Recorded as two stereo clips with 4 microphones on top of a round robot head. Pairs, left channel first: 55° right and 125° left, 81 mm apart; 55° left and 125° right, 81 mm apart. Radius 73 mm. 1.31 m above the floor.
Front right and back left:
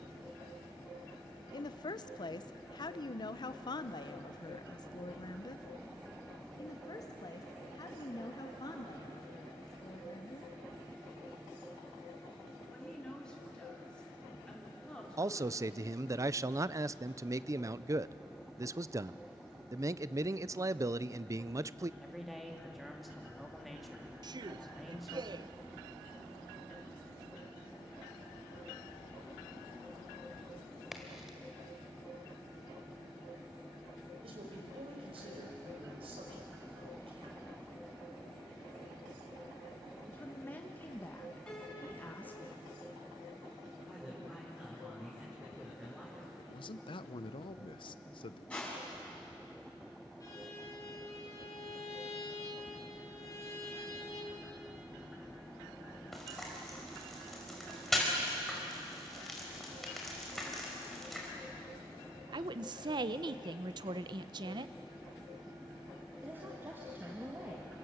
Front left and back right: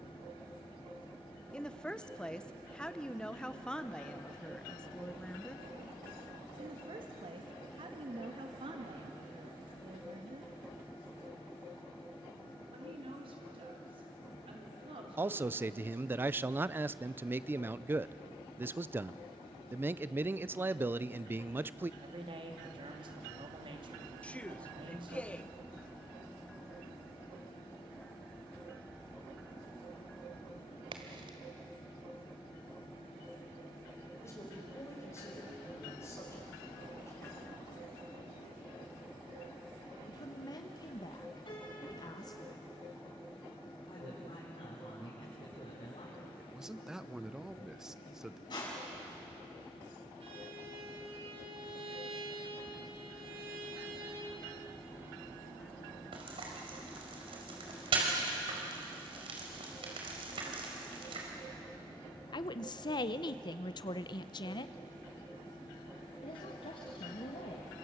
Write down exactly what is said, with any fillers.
In the first place, how do you know how fond I am of her? Asked Lord Lambeth. In the first place, how do you know how fond I am of her? Asked Lord Lambeth. He knows he does. Also say to him that I shall not ask them to make the amount good. This was done, the bank admitting its liability and being much pleased. Every day the Germans come to Nova Main Street and cheer. Yay! This will be fully considered when we are subject to college. When the men came back, he asked, Wasn't that one at all, miss? Said the I wouldn't say anything, retorted Aunt Janet. This'll just turn away.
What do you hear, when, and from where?
1.5 s a woman speaking: 25° right, 1.0 m
6.6 s a woman speaking: 100° right, 1.7 m
12.7 s a woman speaking: 135° right, 3.5 m
15.2 s a man speaking: 170° left, 0.6 m
22.0 s a man speaking: 145° right, 2.5 m
24.2 s a man speaking: 125° left, 0.7 m
30.9 s a crack: 150° right, 1.5 m
34.2 s a man speaking: 115° left, 6 m
40.1 s a woman speaking: 15° left, 1.2 m
41.5 s a piano: 25° left, 6 m
43.8 s a man speaking: 35° left, 5 m
46.4 s a man speaking: 40° right, 0.9 m
48.5 s crushing: 20° left, 7 m
50.2 s a violin: 110° right, 4.5 m
56.1 s frying: 145° right, 5 m
62.3 s a woman speaking: 90° left, 0.9 m
66.2 s a woman speaking: 55° left, 2 m